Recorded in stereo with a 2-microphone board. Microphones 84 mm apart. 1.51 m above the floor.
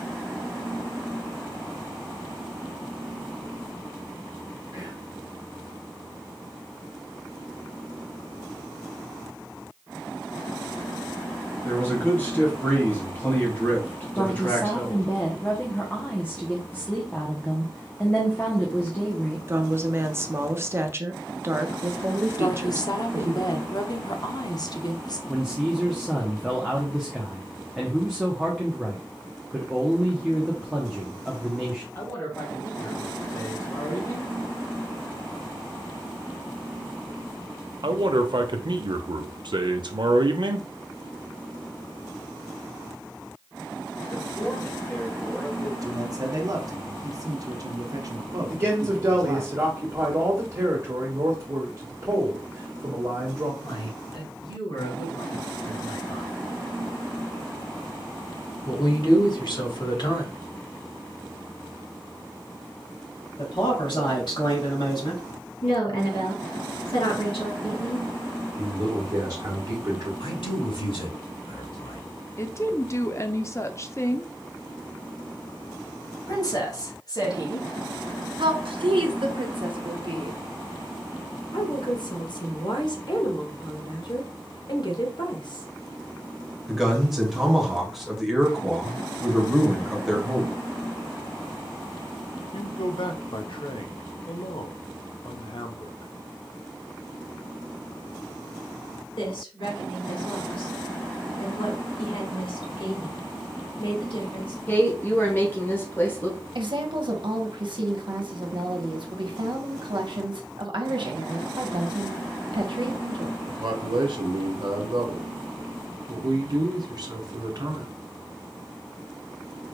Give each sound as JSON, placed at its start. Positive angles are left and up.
{"t": 4.7, "sound": "whispering", "side_deg": -65, "distance_m": 1.3}
{"t": 11.6, "sound": "a man speaking", "side_deg": 20, "distance_m": 1.7}
{"t": 14.2, "sound": "a woman speaking", "side_deg": 20, "distance_m": 0.8}
{"t": 19.5, "sound": "a woman speaking", "side_deg": -30, "distance_m": 0.6}
{"t": 22.4, "sound": "a woman speaking", "side_deg": 55, "distance_m": 0.7}
{"t": 25.3, "sound": "a man speaking", "side_deg": -5, "distance_m": 0.8}
{"t": 31.9, "sound": "a man speaking", "side_deg": 35, "distance_m": 1.2}
{"t": 37.8, "sound": "a man speaking", "side_deg": -65, "distance_m": 0.6}
{"t": 44.1, "sound": "a man speaking", "side_deg": 20, "distance_m": 1.8}
{"t": 45.8, "sound": "a man speaking", "side_deg": -45, "distance_m": 0.9}
{"t": 48.5, "sound": "a man speaking", "side_deg": -40, "distance_m": 1.6}
{"t": 53.6, "sound": "a man speaking", "side_deg": 75, "distance_m": 3.0}
{"t": 58.6, "sound": "a man speaking", "side_deg": 60, "distance_m": 1.3}
{"t": 63.4, "sound": "a man speaking", "side_deg": 60, "distance_m": 3.0}
{"t": 65.6, "sound": "a woman speaking", "side_deg": 85, "distance_m": 2.5}
{"t": 68.6, "sound": "a man speaking", "side_deg": -45, "distance_m": 1.5}
{"t": 70.2, "sound": "a man speaking", "side_deg": 80, "distance_m": 2.0}
{"t": 72.4, "sound": "a woman speaking", "side_deg": 35, "distance_m": 0.5}
{"t": 76.3, "sound": "a woman speaking", "side_deg": 45, "distance_m": 1.8}
{"t": 78.4, "sound": "a woman speaking", "side_deg": -75, "distance_m": 0.9}
{"t": 81.5, "sound": "a woman speaking", "side_deg": 60, "distance_m": 0.9}
{"t": 86.7, "sound": "a man speaking", "side_deg": 0, "distance_m": 1.3}
{"t": 92.5, "sound": "a man speaking", "side_deg": 80, "distance_m": 0.6}
{"t": 99.2, "sound": "a woman speaking", "side_deg": 80, "distance_m": 1.5}
{"t": 104.7, "sound": "a woman speaking", "side_deg": 25, "distance_m": 1.1}
{"t": 106.5, "sound": "a woman speaking", "side_deg": -70, "distance_m": 1.1}
{"t": 113.5, "sound": "a man speaking", "side_deg": -65, "distance_m": 1.0}
{"t": 116.1, "sound": "a man speaking", "side_deg": -55, "distance_m": 1.0}